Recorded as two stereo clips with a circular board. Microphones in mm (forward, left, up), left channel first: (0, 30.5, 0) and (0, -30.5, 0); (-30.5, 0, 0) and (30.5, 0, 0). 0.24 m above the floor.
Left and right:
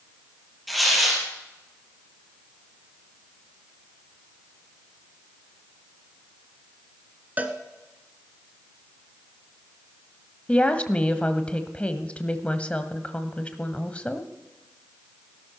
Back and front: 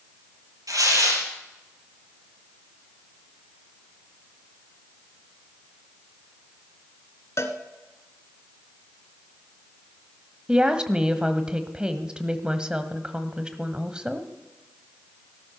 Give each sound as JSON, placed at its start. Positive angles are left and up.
{"t": 0.7, "sound": "tearing paper", "azimuth_deg": 0, "distance_m": 4.5}
{"t": 7.4, "sound": "a cowbell", "azimuth_deg": -150, "distance_m": 1.4}
{"t": 10.5, "sound": "a woman speaking", "azimuth_deg": 50, "distance_m": 1.1}